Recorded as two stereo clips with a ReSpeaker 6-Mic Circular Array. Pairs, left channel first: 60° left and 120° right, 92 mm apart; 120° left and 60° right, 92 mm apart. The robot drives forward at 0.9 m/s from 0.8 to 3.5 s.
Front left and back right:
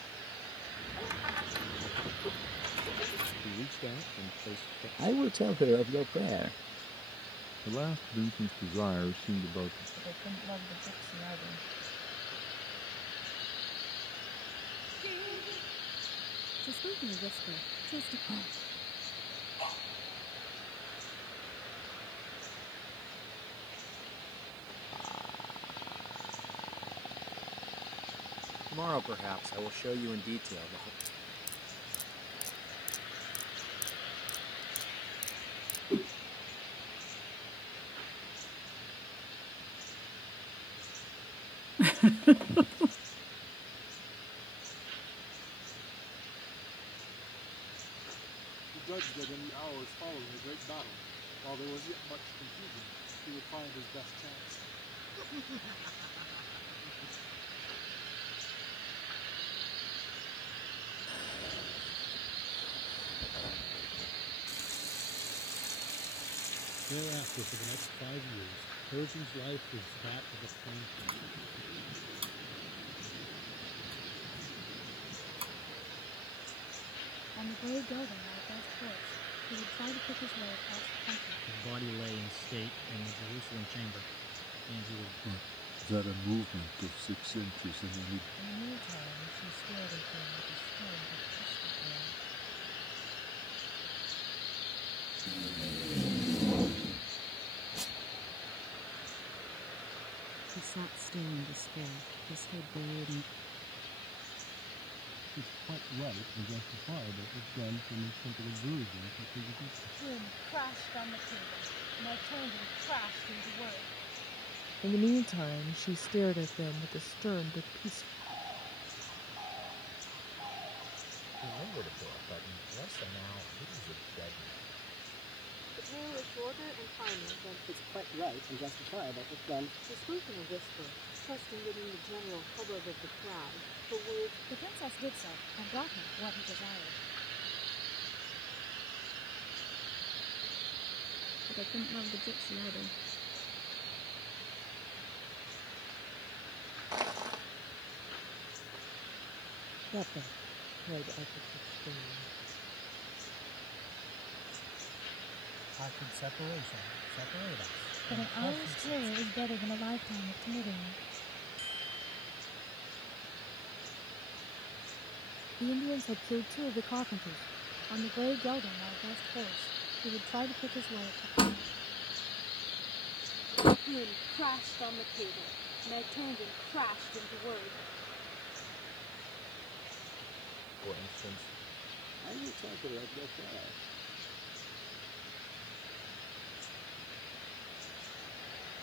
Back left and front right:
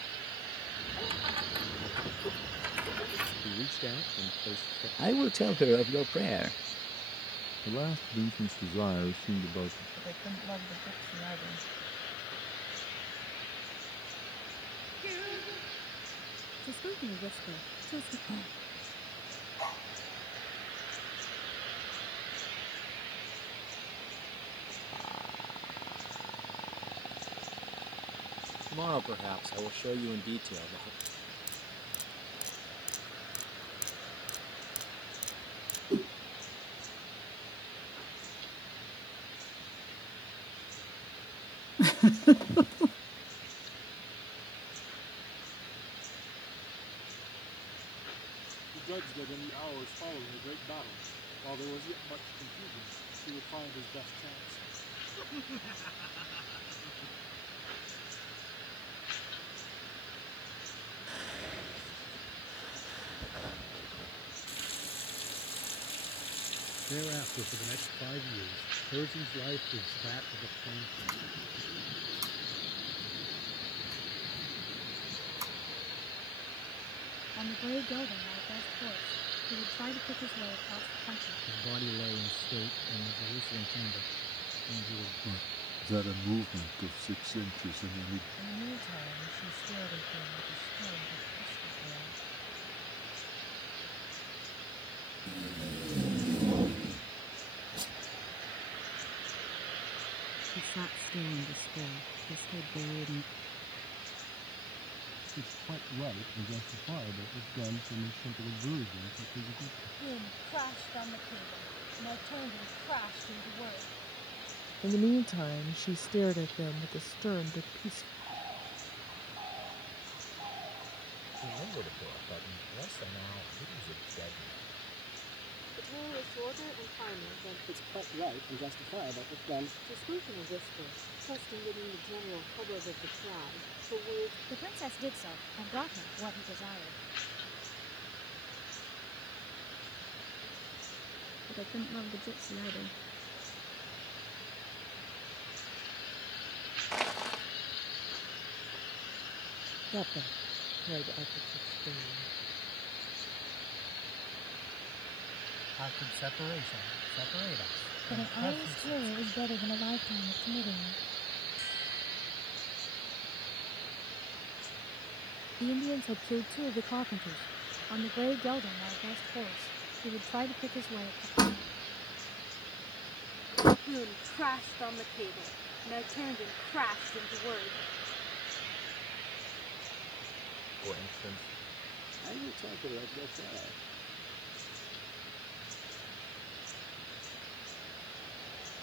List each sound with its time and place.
1.1 s keys jangling: 65° right; by 3.3 s 140° right
3.4 s a man speaking: 60° left
5.0 s a man speaking: 155° right
7.7 s a man speaking: 130° left
10.0 s a woman speaking: 165° right
15.0 s singing: 120° right
16.6 s a woman speaking: 80° left
18.3 s a gasp: 145° left
19.6 s a dog barking: 70° left
24.9 s a rattle: 95° left
28.7 s a man speaking: 60° right
31.0 s dripping: 20° left
35.9 s a whoosh: 50° right
41.8 s a giggle: 165° left
48.7 s a man speaking: 100° left
55.2 s laughter: 165° right
61.1 s whispering: 25° left
64.5 s a running tap: 120° left
66.9 s a man speaking: 65° left
71.0 s a pop: 115° right
77.4 s a woman speaking: 55° left
81.5 s a man speaking: 155° left
85.2 s a man speaking: 100° right
88.4 s a woman speaking: 65° left
95.3 s tape being pulled: 35° right
100.5 s a woman speaking: 135° right
105.4 s a man speaking: 110° right
110.0 s a woman speaking: 100° left
114.8 s a woman speaking: 90° left
118.2 s a bird: 80° right
121.4 s a man speaking: 100° left
125.8 s a woman speaking: 160° left
127.7 s a man speaking: 50° right
129.8 s a woman speaking: 40° right
134.5 s a woman speaking: 25° left
141.5 s a woman speaking: straight behind
146.9 s crushing: 150° right
149.9 s a woman speaking: 120° right
155.8 s a man speaking: 130° right
158.1 s a woman speaking: 115° left
161.6 s a chime: 120° right
165.6 s a woman speaking: 100° left
167.9 s a woman speaking: 105° right
171.4 s a door slam: 80° left
173.9 s a woman speaking: 55° left
180.8 s a man speaking: 45° left
182.2 s a man speaking: 95° right